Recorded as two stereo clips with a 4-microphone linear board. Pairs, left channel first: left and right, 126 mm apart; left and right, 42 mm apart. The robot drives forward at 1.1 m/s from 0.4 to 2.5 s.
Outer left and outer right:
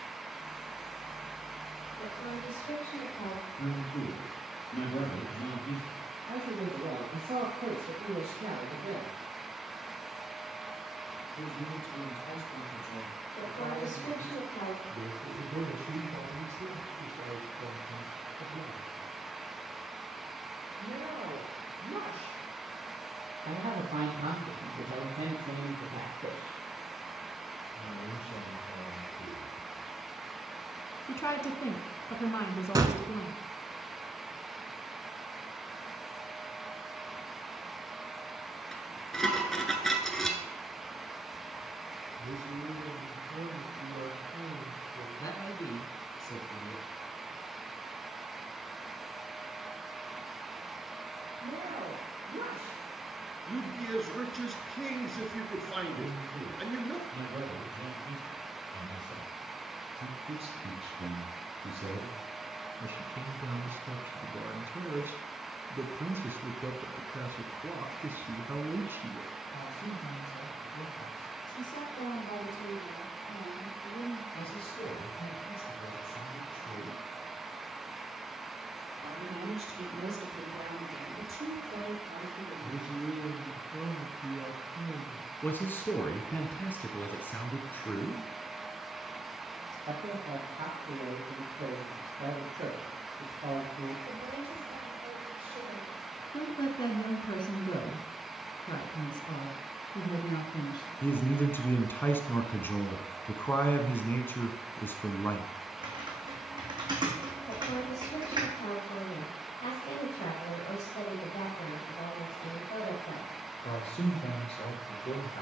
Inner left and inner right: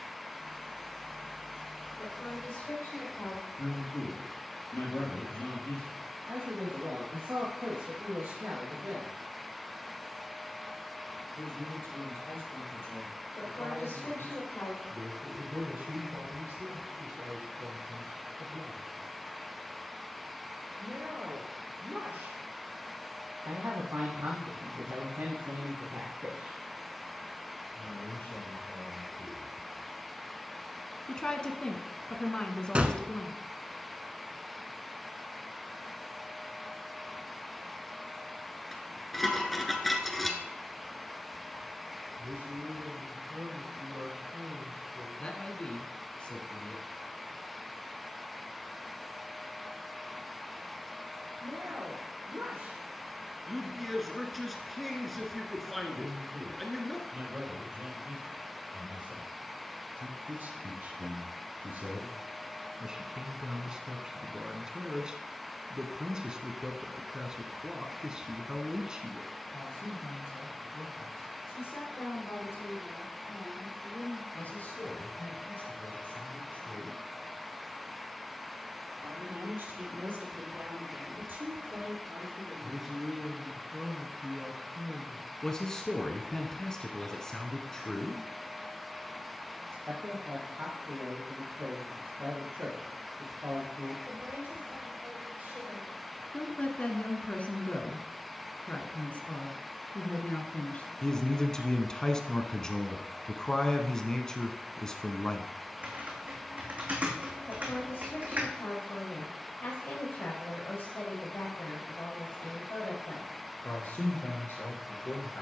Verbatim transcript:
From the description of how... ninety-two. My brother, ninety. I could read it well and saw, of course, that you were Scout as well. But from the description of how... Yes, it's a good thing, but we should decide something of life. No, not! I have a fine confidence that I intend to name the cat fish. She tried to think, but her mind was always blank. This woman informed that you are coming for... That may be, said Elliot. No, not! You'd be as rich as kings if you could find it. And you know... My brother, John Humphrey, and myself. With this speech, then, she said, as she came down the steps to the garden terrace, the princess looked up at the castle clock to see how late she was. Passing Hansel will pass. She sat down by the table, and when... Was his story fantastical? It sounded true. By the time she nestled him down again, the chief butterflies believed. This woman informed that you are coming. Was his story fantastical as it sounded true? Ethel had hot potatoes in a clay pot, fried at first, with collard greens. The brains of old chicken. Don't let that young person go, cried Miss Barlow, who had now finished. He is neither to be enticed nor cajoled. The cry of his nature is for life. But for a description of California, ask any traveler or study the background of all this Minnesota stuff. I'll soon find myself before the house.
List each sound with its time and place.
2.0 s a woman speaking: 70° left (ahead or behind), 5.5 m
3.6 s a man speaking: 70° left (ahead or behind), 4 m
6.3 s a man speaking: 60° right (ahead or behind), 3.5 m
11.3 s a man speaking: 70° left (ahead or behind), 4.5 m
13.4 s a woman speaking: 75° left (ahead or behind), 6.5 m
14.9 s a man speaking: 70° right (ahead or behind), 4 m
20.8 s a woman speaking: 55° right (ahead or behind), 2.5 m
23.4 s a man speaking: 75° right (ahead or behind), 5 m
27.8 s a man speaking: 55° left (ahead or behind), 3 m
31.1 s a woman speaking: 20° left (ahead or behind), 1.1 m
32.8 s a gunshot: 30° right (ahead or behind), 0.9 m
38.7 s dishes clattering: 5° left (ahead or behind), 1.5 m
42.2 s a man speaking: 75° right (ahead or behind), 4 m
45.2 s a man speaking: 30° left (ahead or behind), 1.1 m
51.4 s a woman speaking: 60° right (ahead or behind), 4 m
53.5 s a man speaking: centre (ahead or behind), 1.9 m
56.0 s a man speaking: 35° right (ahead or behind), 3 m
60.0 s a man speaking: 55° right (ahead or behind), 5 m
62.8 s a man speaking: 20° right (ahead or behind), 1.0 m
69.5 s a man speaking: 65° left (ahead or behind), 4.5 m
71.5 s a woman speaking: 80° left, 6 m
74.3 s a man speaking: 50° left (ahead or behind), 6 m
79.0 s a woman speaking: 60° right (ahead or behind), 4.5 m
82.6 s a man speaking: centre (ahead or behind), 2 m
85.4 s a man speaking: 15° left (ahead or behind), 1.2 m
89.7 s a man speaking: 65° right (ahead or behind), 4 m
94.0 s a woman speaking: 50° right (ahead or behind), 4 m
96.3 s a woman speaking: 40° left (ahead or behind), 1.4 m
101.0 s a man speaking: 15° left (ahead or behind), 1.1 m
105.8 s typing on a keyboard: 35° right (ahead or behind), 2.5 m
107.5 s a woman speaking: 60° left (ahead or behind), 6 m
113.6 s a man speaking: 55° left (ahead or behind), 4 m